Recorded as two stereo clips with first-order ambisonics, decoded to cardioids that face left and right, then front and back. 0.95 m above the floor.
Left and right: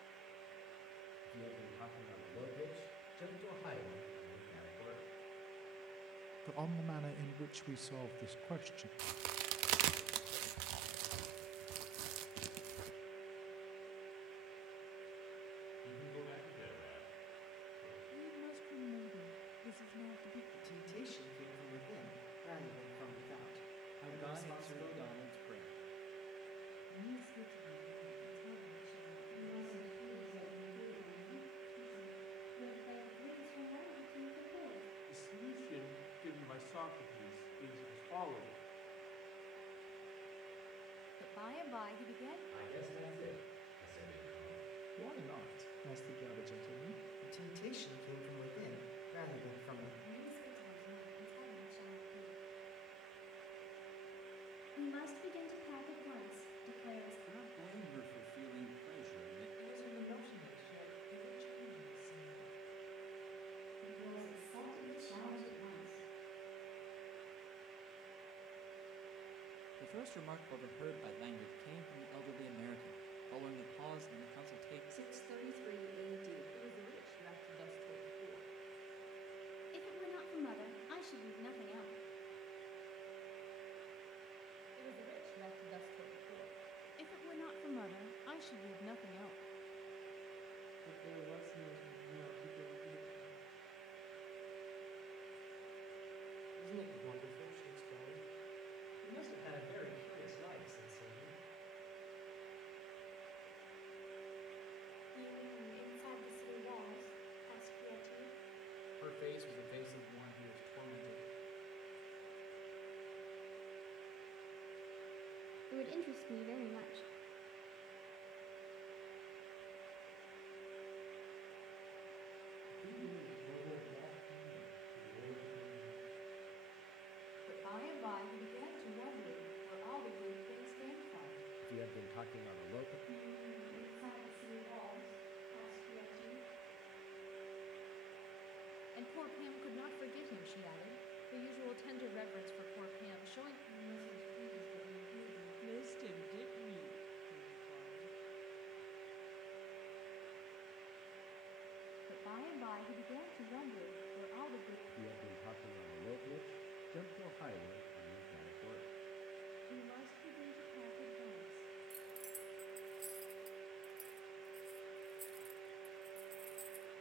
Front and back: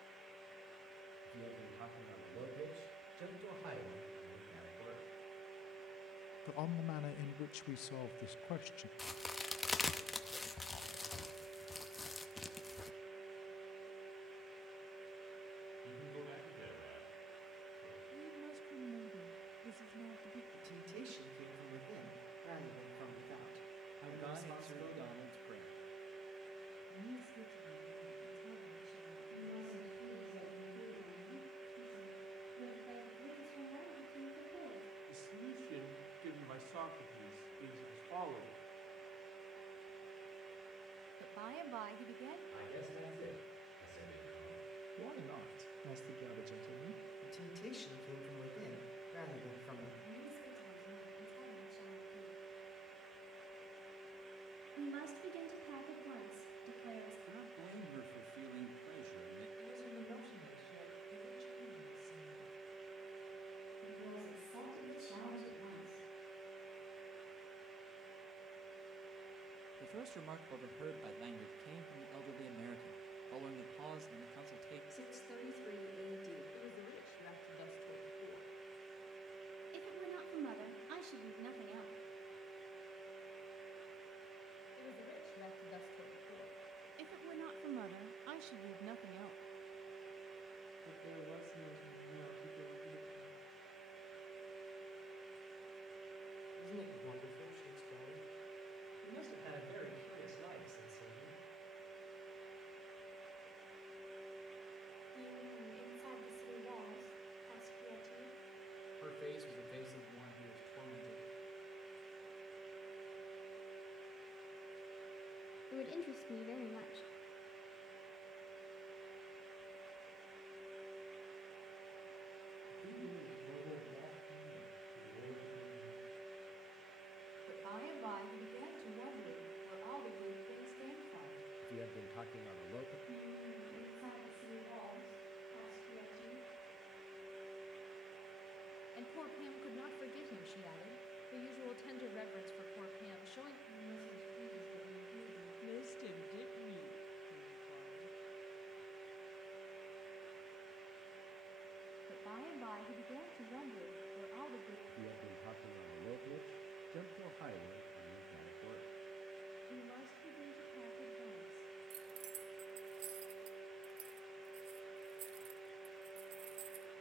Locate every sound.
1.2 s a man speaking: 165° left, 5 m; by 5.1 s 125° left, 3 m
6.5 s a man speaking: 15° right, 0.6 m
9.0 s a crack: 80° right, 0.7 m
15.8 s a man speaking: 155° left, 8.5 m
18.1 s a woman speaking: 115° left, 0.7 m
20.5 s a man speaking: 170° left, 3 m
24.0 s a man speaking: 150° right, 1.0 m
26.9 s a woman speaking: 110° left, 6.5 m
29.3 s a woman speaking: 175° right, 5.5 m
32.9 s a woman speaking: 115° left, 8.5 m
35.1 s a man speaking: 150° left, 1.9 m
41.2 s a woman speaking: 165° left, 0.8 m
42.5 s a man speaking: 125° right, 10 m
45.0 s a man speaking: 160° right, 1.3 m
47.2 s a man speaking: 85° left, 2.5 m
50.0 s a woman speaking: 115° left, 5.5 m
54.8 s a woman speaking: 145° left, 2.5 m
57.3 s a man speaking: 155° right, 1.3 m
59.6 s a woman speaking: 120° left, 4 m
63.8 s a woman speaking: 125° right, 8 m
69.8 s a man speaking: 125° right, 0.9 m
74.9 s a woman speaking: 85° right, 3 m
76.5 s a woman speaking: 10° right, 2 m
79.7 s a woman speaking: 155° left, 2.5 m
84.8 s a woman speaking: 60° right, 3.5 m
87.0 s a woman speaking: 165° left, 0.6 m
90.8 s a woman speaking: 145° right, 2.5 m
96.6 s a man speaking: 70° right, 4 m
99.0 s a man speaking: 150° left, 5 m
105.1 s a woman speaking: 105° left, 3.5 m
109.0 s a man speaking: 95° left, 3 m
115.7 s a woman speaking: 60° right, 0.6 m
122.7 s a man speaking: 125° right, 8 m
127.5 s a woman speaking: 155° left, 4 m
131.6 s a man speaking: 70° left, 0.8 m
133.1 s a woman speaking: 125° right, 6.5 m
138.9 s a woman speaking: 65° left, 1.3 m
143.7 s a woman speaking: 140° right, 9.5 m
145.6 s a woman speaking: 25° right, 1.0 m
152.1 s a woman speaking: 100° left, 1.1 m
154.9 s a man speaking: 145° left, 0.9 m
159.7 s a woman speaking: 100° right, 1.6 m
161.9 s keys jangling: 160° right, 0.8 m